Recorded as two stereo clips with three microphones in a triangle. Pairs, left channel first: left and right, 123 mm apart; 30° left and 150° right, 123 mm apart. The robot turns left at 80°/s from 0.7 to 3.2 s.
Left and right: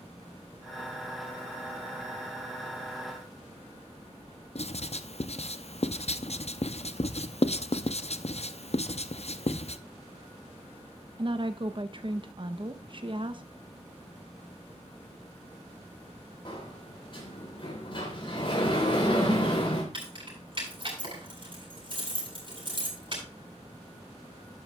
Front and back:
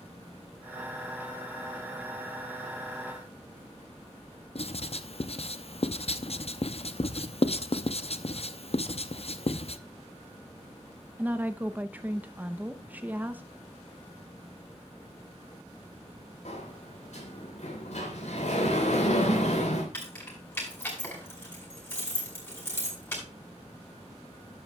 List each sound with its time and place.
4.5 s writing: 60° left, 0.6 m
11.2 s a woman speaking: 80° right, 0.6 m
16.4 s a sliding door: 45° left, 4 m
19.9 s keys jangling: 45° right, 6.5 m